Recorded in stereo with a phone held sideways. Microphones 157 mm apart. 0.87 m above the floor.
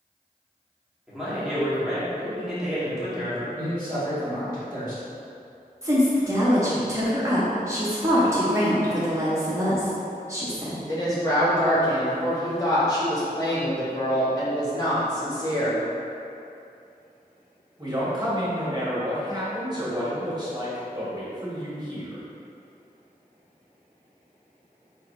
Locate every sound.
1.1 s a man speaking: 5° right (ahead or behind), 1.4 m
3.5 s a man speaking: 25° left (ahead or behind), 2.0 m
5.8 s a woman speaking: 20° right (ahead or behind), 0.7 m
10.9 s a woman speaking: 25° left (ahead or behind), 1.2 m
17.8 s a man speaking: 25° right (ahead or behind), 1.2 m